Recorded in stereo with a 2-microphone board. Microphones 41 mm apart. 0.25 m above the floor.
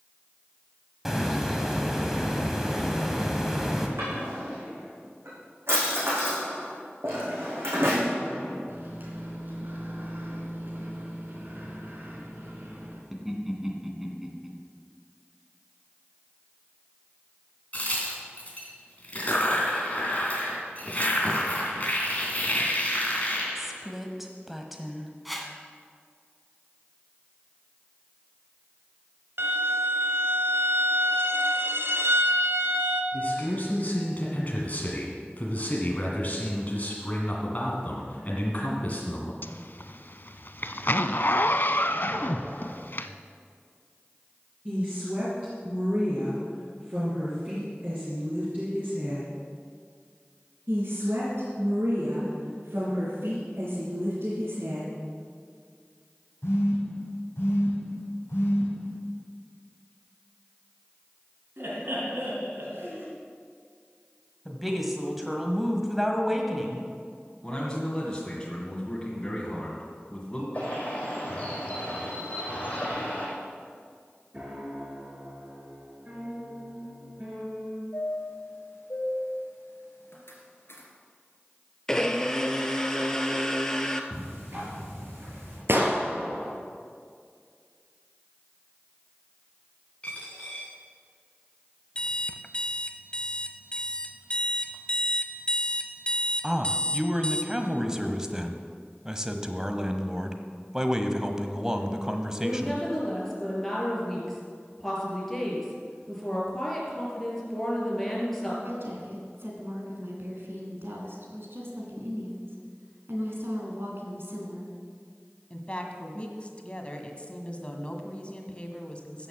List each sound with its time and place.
1.1 s a hiss: 10° right (ahead or behind), 1.6 m
4.0 s a drawer: 70° right (ahead or behind), 6 m
8.7 s a microwave: 50° right (ahead or behind), 3 m
13.1 s laughter: 5° right (ahead or behind), 2 m
17.7 s a crack: 35° left (ahead or behind), 3 m
23.6 s a woman speaking: 5° right (ahead or behind), 1.3 m
25.2 s a whoosh: centre (ahead or behind), 1.5 m
29.4 s a violin: 70° right (ahead or behind), 1.1 m
33.1 s a man speaking: 35° left (ahead or behind), 2 m
39.4 s a zipper: 55° left (ahead or behind), 0.6 m
44.6 s a woman speaking: 35° right (ahead or behind), 3.5 m
50.7 s a woman speaking: 70° right (ahead or behind), 3.5 m
56.4 s a phone buzzing: 75° left (ahead or behind), 5 m
61.6 s laughter: 60° right (ahead or behind), 3.5 m
64.5 s a woman speaking: 5° right (ahead or behind), 1.8 m
67.4 s a man speaking: 10° left (ahead or behind), 2.5 m
70.5 s a bird: 35° left (ahead or behind), 5.5 m
74.3 s a piano: 35° right (ahead or behind), 3 m
77.9 s a chime: 65° left (ahead or behind), 3 m
81.9 s a blender: 15° left (ahead or behind), 0.9 m
84.1 s ticking: 55° right (ahead or behind), 6 m
85.7 s an explosion: 65° right (ahead or behind), 3 m
90.0 s a dropped coin: 30° left (ahead or behind), 4 m
92.0 s an alarm clock: 20° left (ahead or behind), 0.6 m
96.4 s a man speaking: 15° right (ahead or behind), 1.1 m
102.4 s a woman speaking: 10° left (ahead or behind), 4 m
108.6 s a woman speaking: 65° right (ahead or behind), 3 m
115.5 s a woman speaking: 25° left (ahead or behind), 1.6 m